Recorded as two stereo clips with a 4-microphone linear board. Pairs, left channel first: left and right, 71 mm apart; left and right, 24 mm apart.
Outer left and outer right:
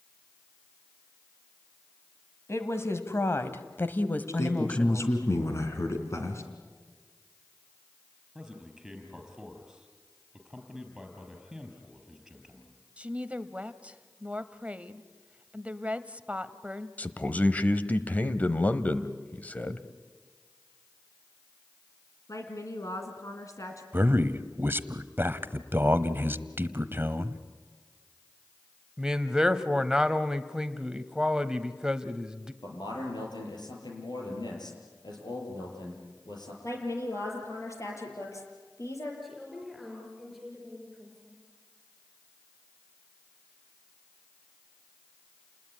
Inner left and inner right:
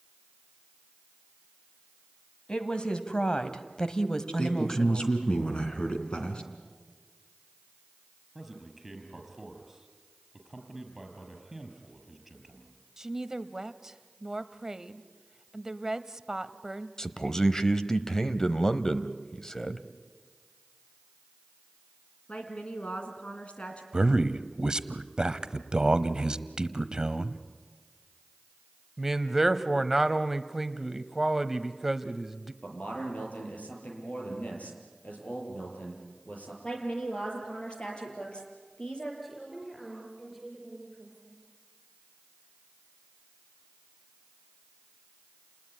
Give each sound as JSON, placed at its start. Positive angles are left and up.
{"t": 2.5, "sound": "a woman speaking", "side_deg": 40, "distance_m": 1.6}
{"t": 4.3, "sound": "a man speaking", "side_deg": 40, "distance_m": 3.5}
{"t": 8.3, "sound": "a man speaking", "side_deg": -5, "distance_m": 5.0}
{"t": 13.0, "sound": "a woman speaking", "side_deg": -20, "distance_m": 1.0}
{"t": 17.0, "sound": "a man speaking", "side_deg": 25, "distance_m": 1.1}
{"t": 22.3, "sound": "a woman speaking", "side_deg": 50, "distance_m": 2.5}
{"t": 23.9, "sound": "a man speaking", "side_deg": -30, "distance_m": 1.0}
{"t": 29.0, "sound": "a man speaking", "side_deg": -10, "distance_m": 1.0}
{"t": 32.6, "sound": "a man speaking", "side_deg": 80, "distance_m": 7.0}
{"t": 36.6, "sound": "a woman speaking", "side_deg": 45, "distance_m": 6.5}
{"t": 39.2, "sound": "a woman speaking", "side_deg": 0, "distance_m": 4.5}